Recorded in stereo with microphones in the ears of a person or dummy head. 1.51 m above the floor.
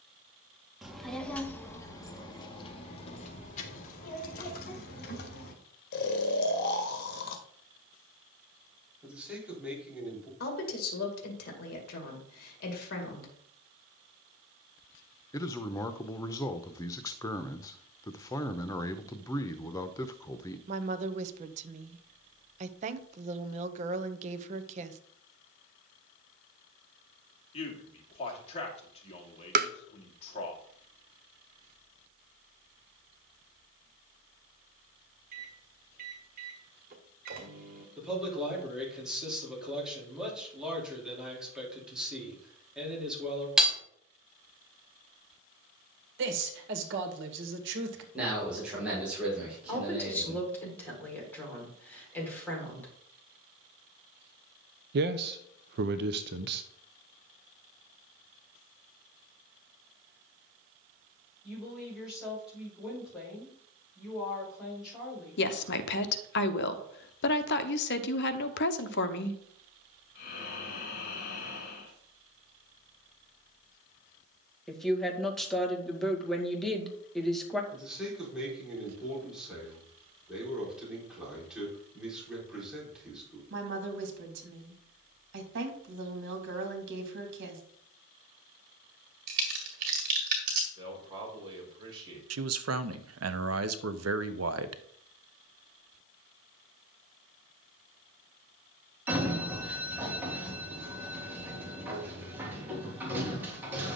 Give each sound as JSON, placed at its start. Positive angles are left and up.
{"t": 0.8, "sound": "a child speaking", "side_deg": 0, "distance_m": 1.7}
{"t": 5.9, "sound": "snoring", "side_deg": 60, "distance_m": 1.3}
{"t": 9.0, "sound": "a man speaking", "side_deg": -5, "distance_m": 4.0}
{"t": 10.4, "sound": "a woman speaking", "side_deg": 55, "distance_m": 2.5}
{"t": 15.3, "sound": "a man speaking", "side_deg": 15, "distance_m": 0.7}
{"t": 20.7, "sound": "a woman speaking", "side_deg": -45, "distance_m": 0.9}
{"t": 27.5, "sound": "a man speaking", "side_deg": 35, "distance_m": 2.5}
{"t": 29.6, "sound": "tapping", "side_deg": -60, "distance_m": 0.6}
{"t": 35.3, "sound": "a microwave", "side_deg": -45, "distance_m": 1.4}
{"t": 38.0, "sound": "a man speaking", "side_deg": -5, "distance_m": 3.5}
{"t": 43.6, "sound": "hammering", "side_deg": -5, "distance_m": 4.0}
{"t": 46.2, "sound": "a man speaking", "side_deg": -75, "distance_m": 2.0}
{"t": 48.1, "sound": "a man speaking", "side_deg": -5, "distance_m": 5.5}
{"t": 49.7, "sound": "a woman speaking", "side_deg": 10, "distance_m": 5.0}
{"t": 54.9, "sound": "a man speaking", "side_deg": -60, "distance_m": 0.7}
{"t": 61.4, "sound": "a woman speaking", "side_deg": -5, "distance_m": 6.0}
{"t": 65.4, "sound": "a woman speaking", "side_deg": 65, "distance_m": 1.0}
{"t": 70.2, "sound": "breathing", "side_deg": 60, "distance_m": 3.5}
{"t": 74.7, "sound": "a woman speaking", "side_deg": 0, "distance_m": 2.0}
{"t": 77.7, "sound": "a man speaking", "side_deg": -5, "distance_m": 4.5}
{"t": 83.5, "sound": "a woman speaking", "side_deg": -70, "distance_m": 2.5}
{"t": 89.3, "sound": "a crack", "side_deg": -55, "distance_m": 2.0}
{"t": 90.8, "sound": "a man speaking", "side_deg": -30, "distance_m": 4.0}
{"t": 92.3, "sound": "a man speaking", "side_deg": -80, "distance_m": 0.7}
{"t": 99.1, "sound": "a sliding door", "side_deg": -10, "distance_m": 3.0}